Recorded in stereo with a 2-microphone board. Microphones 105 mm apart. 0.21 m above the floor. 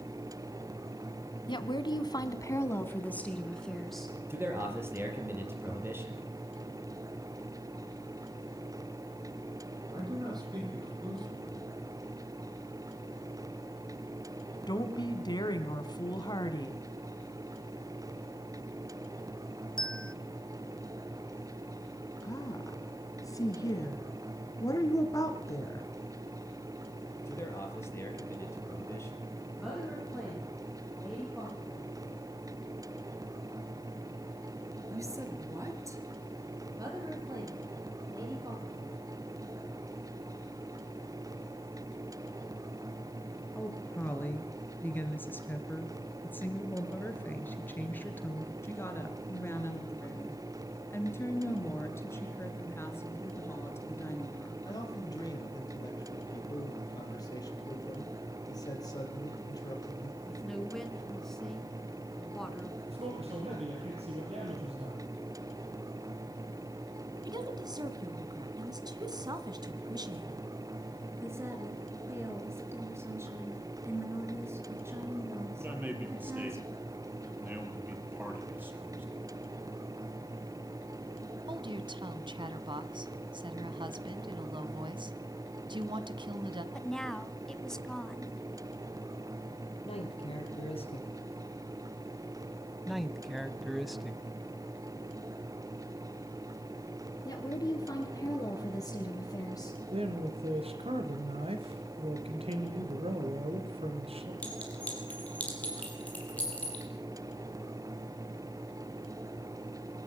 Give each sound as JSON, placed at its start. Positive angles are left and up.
{"t": 1.5, "sound": "a woman speaking", "side_deg": 50, "distance_m": 1.7}
{"t": 4.3, "sound": "a man speaking", "side_deg": -25, "distance_m": 5.0}
{"t": 9.9, "sound": "a man speaking", "side_deg": -40, "distance_m": 8.5}
{"t": 14.7, "sound": "a woman speaking", "side_deg": 40, "distance_m": 2.0}
{"t": 19.8, "sound": "a bell", "side_deg": 10, "distance_m": 0.7}
{"t": 22.2, "sound": "a woman speaking", "side_deg": 35, "distance_m": 2.5}
{"t": 27.2, "sound": "a man speaking", "side_deg": 25, "distance_m": 4.5}
{"t": 29.6, "sound": "a woman speaking", "side_deg": -5, "distance_m": 10.0}
{"t": 34.9, "sound": "a woman speaking", "side_deg": -30, "distance_m": 4.0}
{"t": 36.8, "sound": "a woman speaking", "side_deg": -35, "distance_m": 7.0}
{"t": 43.5, "sound": "a woman speaking", "side_deg": 20, "distance_m": 3.0}
{"t": 48.6, "sound": "a woman speaking", "side_deg": 25, "distance_m": 3.5}
{"t": 54.6, "sound": "a man speaking", "side_deg": 35, "distance_m": 5.0}
{"t": 60.3, "sound": "a man speaking", "side_deg": 5, "distance_m": 3.0}
{"t": 62.9, "sound": "a man speaking", "side_deg": -75, "distance_m": 6.0}
{"t": 67.2, "sound": "a woman speaking", "side_deg": -40, "distance_m": 2.0}
{"t": 71.2, "sound": "a woman speaking", "side_deg": -25, "distance_m": 4.0}
{"t": 75.6, "sound": "a man speaking", "side_deg": -20, "distance_m": 5.0}
{"t": 81.5, "sound": "a woman speaking", "side_deg": -50, "distance_m": 1.5}
{"t": 86.7, "sound": "a woman speaking", "side_deg": 5, "distance_m": 1.1}
{"t": 89.8, "sound": "a man speaking", "side_deg": 65, "distance_m": 5.0}
{"t": 92.8, "sound": "a man speaking", "side_deg": 0, "distance_m": 1.0}
{"t": 97.2, "sound": "a woman speaking", "side_deg": 35, "distance_m": 3.0}
{"t": 99.9, "sound": "a man speaking", "side_deg": -70, "distance_m": 3.0}
{"t": 104.4, "sound": "a clink", "side_deg": 15, "distance_m": 5.5}